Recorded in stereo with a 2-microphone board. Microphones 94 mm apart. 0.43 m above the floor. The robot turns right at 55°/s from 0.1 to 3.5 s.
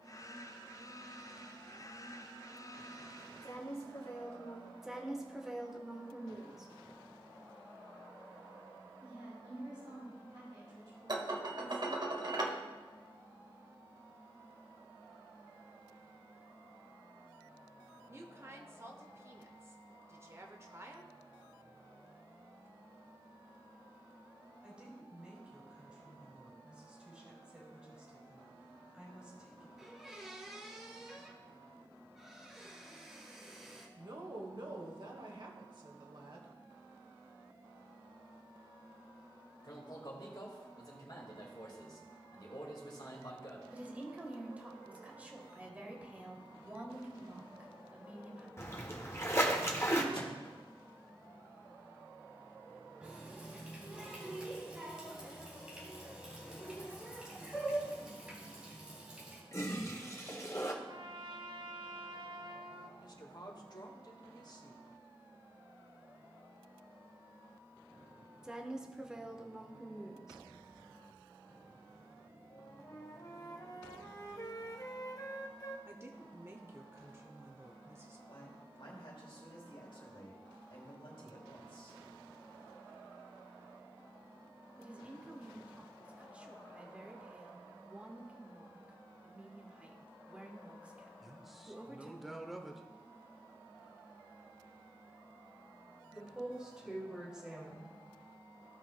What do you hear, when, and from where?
3.4 s a woman speaking: 50° left (ahead or behind), 1.9 m; by 4.7 s 55° left (ahead or behind), 1.9 m
4.8 s a woman speaking: 5° right (ahead or behind), 1.2 m
9.0 s a woman speaking: 55° right (ahead or behind), 3 m
11.1 s dishes clattering: 50° right (ahead or behind), 1.0 m
18.1 s a woman speaking: 30° right (ahead or behind), 1.0 m
24.6 s a woman speaking: 10° right (ahead or behind), 4 m
29.8 s a squeak: 5° right (ahead or behind), 1.9 m
34.0 s a woman speaking: 55° right (ahead or behind), 1.3 m
39.6 s a man speaking: 45° left (ahead or behind), 2.0 m
43.7 s a woman speaking: 15° right (ahead or behind), 1.6 m
48.6 s a splash: 25° left (ahead or behind), 1.1 m
50.1 s a microwave: 55° left (ahead or behind), 2.0 m
53.0 s a running tap: 10° right (ahead or behind), 2 m
59.5 s a toilet flushing: 30° left (ahead or behind), 1.1 m
60.8 s a trumpet: 60° right (ahead or behind), 0.8 m
63.0 s a woman speaking: 45° left (ahead or behind), 1.2 m
68.4 s a woman speaking: 10° right (ahead or behind), 0.8 m
72.5 s a flute: 40° left (ahead or behind), 1.1 m
75.9 s a woman speaking: 25° right (ahead or behind), 0.8 m
78.3 s a man speaking: 60° left (ahead or behind), 3 m
84.8 s a woman speaking: 15° right (ahead or behind), 0.8 m
91.2 s a man speaking: centre (ahead or behind), 0.9 m
96.1 s a woman speaking: 10° right (ahead or behind), 2.5 m